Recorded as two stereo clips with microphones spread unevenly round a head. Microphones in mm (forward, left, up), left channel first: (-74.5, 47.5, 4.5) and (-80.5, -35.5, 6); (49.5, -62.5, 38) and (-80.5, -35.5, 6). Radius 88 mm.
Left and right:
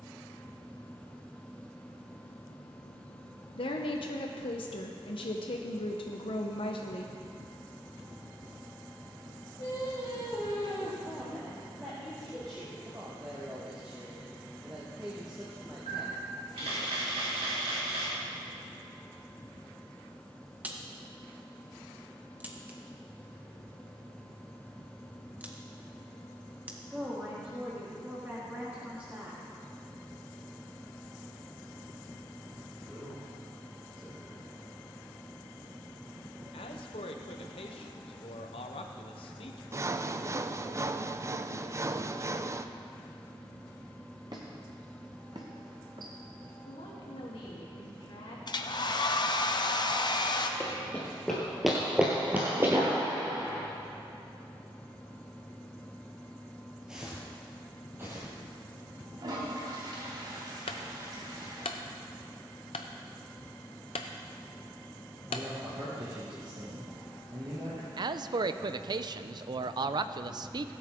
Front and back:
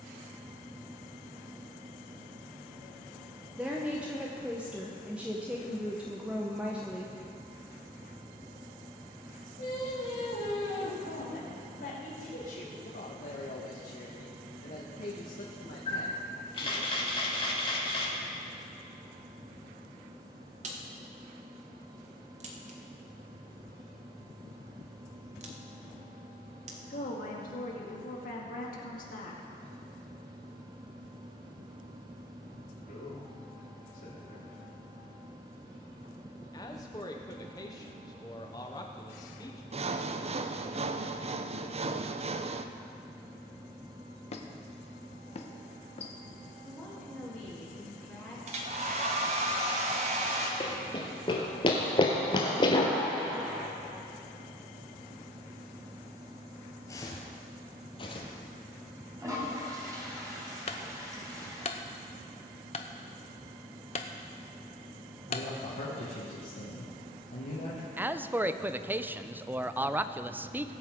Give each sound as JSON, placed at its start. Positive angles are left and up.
{"t": 3.5, "sound": "a woman speaking", "azimuth_deg": 80, "distance_m": 0.9}
{"t": 9.6, "sound": "singing", "azimuth_deg": 30, "distance_m": 3.0}
{"t": 11.0, "sound": "a woman speaking", "azimuth_deg": 0, "distance_m": 5.5}
{"t": 12.8, "sound": "a man speaking", "azimuth_deg": -25, "distance_m": 1.4}
{"t": 15.9, "sound": "a camera shutter", "azimuth_deg": -55, "distance_m": 3.0}
{"t": 20.6, "sound": "a crack", "azimuth_deg": -165, "distance_m": 1.9}
{"t": 26.9, "sound": "a woman speaking", "azimuth_deg": -15, "distance_m": 2.0}
{"t": 32.9, "sound": "a man speaking", "azimuth_deg": -10, "distance_m": 5.0}
{"t": 36.5, "sound": "a man speaking", "azimuth_deg": 60, "distance_m": 0.9}
{"t": 39.7, "sound": "sawing", "azimuth_deg": -145, "distance_m": 0.7}
{"t": 44.3, "sound": "a squeak", "azimuth_deg": -35, "distance_m": 1.0}
{"t": 46.6, "sound": "a woman speaking", "azimuth_deg": 75, "distance_m": 3.5}
{"t": 48.5, "sound": "a hair dryer", "azimuth_deg": 115, "distance_m": 1.0}
{"t": 50.6, "sound": "running footsteps", "azimuth_deg": 20, "distance_m": 2.0}
{"t": 56.9, "sound": "footsteps", "azimuth_deg": -15, "distance_m": 1.8}
{"t": 59.2, "sound": "a toilet flushing", "azimuth_deg": -120, "distance_m": 3.5}
{"t": 60.7, "sound": "a clunk", "azimuth_deg": 45, "distance_m": 0.5}
{"t": 65.3, "sound": "a man speaking", "azimuth_deg": -30, "distance_m": 2.0}
{"t": 68.0, "sound": "a man speaking", "azimuth_deg": -110, "distance_m": 0.6}